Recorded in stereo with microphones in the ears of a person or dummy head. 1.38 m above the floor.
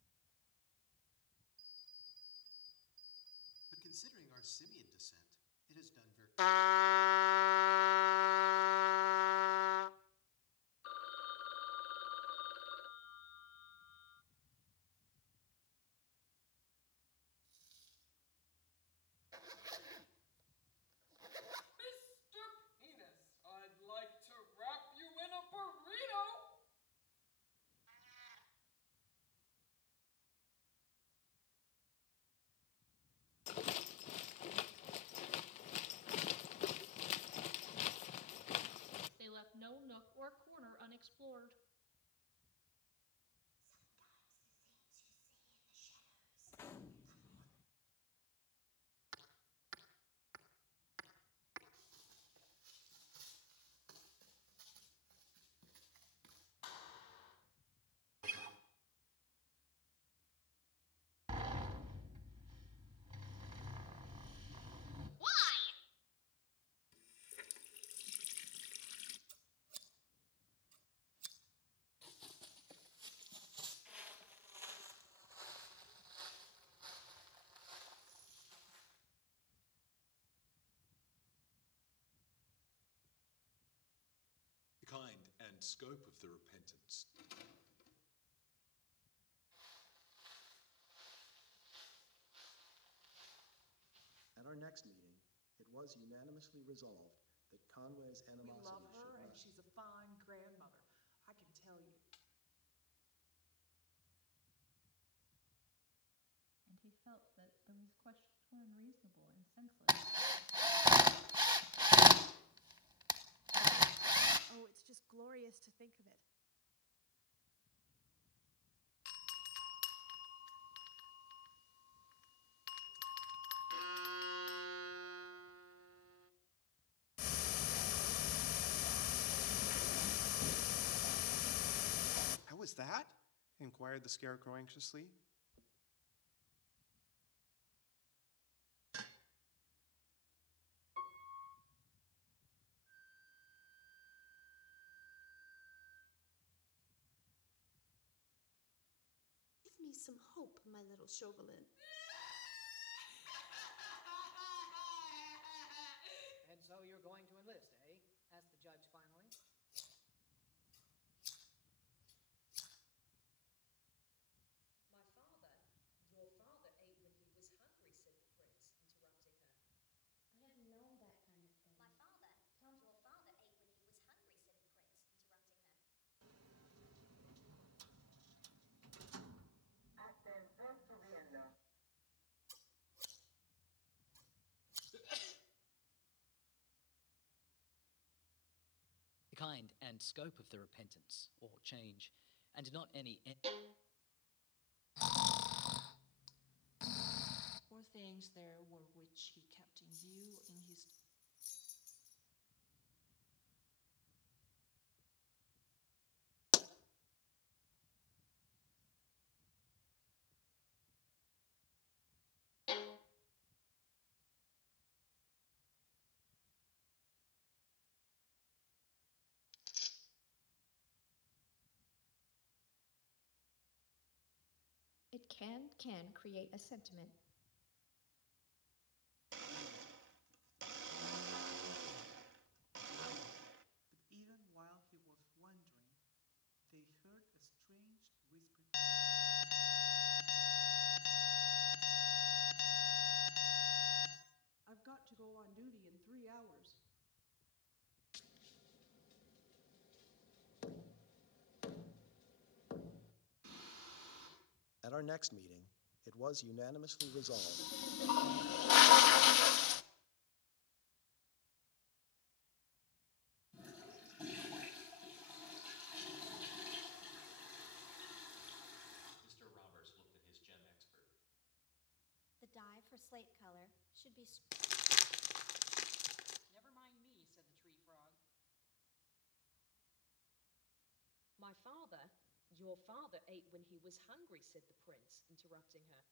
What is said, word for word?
But considering our simian descent, it has done very... No nook or corner unexplored. The kind and scope of the repentance. At our next meeting, it was unanimously resolved that Conway's animosity should not... We love her, and she's a fine grandmother. I can tell you. And he felt that those questions were unreasonable and senseless. Oh, it's just glorious to think of it. How was that? Inquired the Scarecrow anxiously. Give me some hope, my little Chauvelin. And so you're going to enlist, eh? Asked the judge finally. My father, your father ate when he was hungry, said the prince, interrupting her. I have known that kind of thing. My father, Tom, your father ate when he was hungry, said the prince, interrupting her. The kind and scope of the repentance, or change, and not any... Or things there were which he kept in view in his... It can, can create a sentiment. But even while he was wondering, they heard a strange whisper. I've got to go on duty in three hours. At our next meeting, it was unanimously resolved. Mister Roberts looked at his gem expert. The dye for slate color should be... Never mind me, said the tree frog. My father... Your father ate when he was hungry, said the prince, interrupting her.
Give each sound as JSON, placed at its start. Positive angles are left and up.
{"t": 1.6, "sound": "an alarm clock", "side_deg": -50, "distance_m": 9.5}
{"t": 3.7, "sound": "a man speaking", "side_deg": 85, "distance_m": 2.5}
{"t": 6.4, "sound": "a trumpet", "side_deg": 70, "distance_m": 0.7}
{"t": 10.8, "sound": "a phone ringing", "side_deg": 75, "distance_m": 0.9}
{"t": 17.4, "sound": "a dropped coin", "side_deg": -65, "distance_m": 4.0}
{"t": 19.3, "sound": "a zipper", "side_deg": -20, "distance_m": 1.0}
{"t": 21.8, "sound": "a shout", "side_deg": 10, "distance_m": 4.5}
{"t": 27.9, "sound": "a cat meowing", "side_deg": -55, "distance_m": 2.0}
{"t": 33.5, "sound": "a rattle", "side_deg": 35, "distance_m": 0.6}
{"t": 39.2, "sound": "a woman speaking", "side_deg": -55, "distance_m": 2.0}
{"t": 43.6, "sound": "whispering", "side_deg": -75, "distance_m": 3.0}
{"t": 46.5, "sound": "a gunshot", "side_deg": 15, "distance_m": 1.1}
{"t": 49.1, "sound": "hammering", "side_deg": -70, "distance_m": 1.6}
{"t": 51.7, "sound": "running footsteps", "side_deg": -80, "distance_m": 8.0}
{"t": 56.6, "sound": "a clap", "side_deg": 35, "distance_m": 9.5}
{"t": 58.2, "sound": "a guitar", "side_deg": -45, "distance_m": 1.4}
{"t": 61.3, "sound": "a sliding door", "side_deg": -35, "distance_m": 1.4}
{"t": 65.2, "sound": "a shout", "side_deg": 70, "distance_m": 3.5}
{"t": 66.9, "sound": "a running tap", "side_deg": 40, "distance_m": 0.9}
{"t": 69.3, "sound": "scissors", "side_deg": -40, "distance_m": 1.1}
{"t": 72.0, "sound": "running footsteps", "side_deg": -10, "distance_m": 1.4}
{"t": 73.8, "sound": "footsteps", "side_deg": -10, "distance_m": 1.5}
{"t": 78.0, "sound": "a dropped coin", "side_deg": -80, "distance_m": 6.5}
{"t": 84.8, "sound": "a man speaking", "side_deg": 70, "distance_m": 1.7}
{"t": 87.1, "sound": "a rattle", "side_deg": 50, "distance_m": 3.0}
{"t": 89.5, "sound": "footsteps", "side_deg": -20, "distance_m": 7.0}
{"t": 94.4, "sound": "a man speaking", "side_deg": -80, "distance_m": 1.4}
{"t": 98.4, "sound": "a woman speaking", "side_deg": -80, "distance_m": 2.5}
{"t": 102.1, "sound": "a snare drum", "side_deg": 35, "distance_m": 1.9}
{"t": 106.7, "sound": "a woman speaking", "side_deg": -50, "distance_m": 1.6}
{"t": 109.9, "sound": "a drill", "side_deg": -20, "distance_m": 1.0}
{"t": 114.5, "sound": "a woman speaking", "side_deg": -50, "distance_m": 0.5}
{"t": 119.0, "sound": "a doorbell", "side_deg": 55, "distance_m": 2.0}
{"t": 123.7, "sound": "a violin", "side_deg": -75, "distance_m": 1.1}
{"t": 127.2, "sound": "ticking", "side_deg": 50, "distance_m": 1.1}
{"t": 132.5, "sound": "a man speaking", "side_deg": 75, "distance_m": 1.0}
{"t": 135.5, "sound": "knocking", "side_deg": -80, "distance_m": 1.0}
{"t": 141.0, "sound": "a piano", "side_deg": -40, "distance_m": 2.5}
{"t": 142.9, "sound": "a flute", "side_deg": -75, "distance_m": 5.0}
{"t": 149.7, "sound": "a woman speaking", "side_deg": 75, "distance_m": 1.2}
{"t": 151.8, "sound": "crying", "side_deg": 50, "distance_m": 7.0}
{"t": 156.4, "sound": "a man speaking", "side_deg": -10, "distance_m": 2.5}
{"t": 159.3, "sound": "scissors", "side_deg": 55, "distance_m": 9.0}
{"t": 164.9, "sound": "a man speaking", "side_deg": 80, "distance_m": 6.0}
{"t": 170.3, "sound": "a woman speaking", "side_deg": 25, "distance_m": 6.5}
{"t": 171.8, "sound": "a man speaking", "side_deg": 60, "distance_m": 7.0}
{"t": 176.2, "sound": "a sliding door", "side_deg": -75, "distance_m": 0.5}
{"t": 182.5, "sound": "scissors", "side_deg": -20, "distance_m": 1.6}
{"t": 184.9, "sound": "a sneeze", "side_deg": 75, "distance_m": 2.0}
{"t": 189.3, "sound": "a man speaking", "side_deg": 50, "distance_m": 0.6}
{"t": 193.4, "sound": "a violin", "side_deg": -30, "distance_m": 0.8}
{"t": 195.0, "sound": "snoring", "side_deg": 60, "distance_m": 0.7}
{"t": 197.7, "sound": "a woman speaking", "side_deg": 20, "distance_m": 2.0}
{"t": 199.9, "sound": "keys jangling", "side_deg": 60, "distance_m": 9.0}
{"t": 206.5, "sound": "a pop", "side_deg": 25, "distance_m": 0.5}
{"t": 212.7, "sound": "a violin", "side_deg": 30, "distance_m": 1.9}
{"t": 219.5, "sound": "tearing paper", "side_deg": 35, "distance_m": 0.9}
{"t": 225.1, "sound": "a woman speaking", "side_deg": 70, "distance_m": 1.0}
{"t": 229.3, "sound": "a blender", "side_deg": -65, "distance_m": 0.8}
{"t": 233.9, "sound": "a man speaking", "side_deg": -80, "distance_m": 2.0}
{"t": 238.7, "sound": "an alarm", "side_deg": 50, "distance_m": 2.0}
{"t": 244.7, "sound": "a woman speaking", "side_deg": -75, "distance_m": 2.0}
{"t": 248.1, "sound": "tapping", "side_deg": 45, "distance_m": 2.0}
{"t": 253.4, "sound": "singing", "side_deg": -85, "distance_m": 9.0}
{"t": 254.8, "sound": "a man speaking", "side_deg": 85, "distance_m": 0.6}
{"t": 257.0, "sound": "a toilet flushing", "side_deg": 70, "distance_m": 0.9}
{"t": 263.5, "sound": "a toilet flushing", "side_deg": -10, "distance_m": 10.0}
{"t": 269.2, "sound": "a man speaking", "side_deg": 35, "distance_m": 9.0}
{"t": 272.4, "sound": "a woman speaking", "side_deg": 15, "distance_m": 2.0}
{"t": 274.5, "sound": "crumpling", "side_deg": 40, "distance_m": 0.8}
{"t": 276.5, "sound": "a woman speaking", "side_deg": -5, "distance_m": 3.0}
{"t": 281.4, "sound": "a man speaking", "side_deg": -35, "distance_m": 1.1}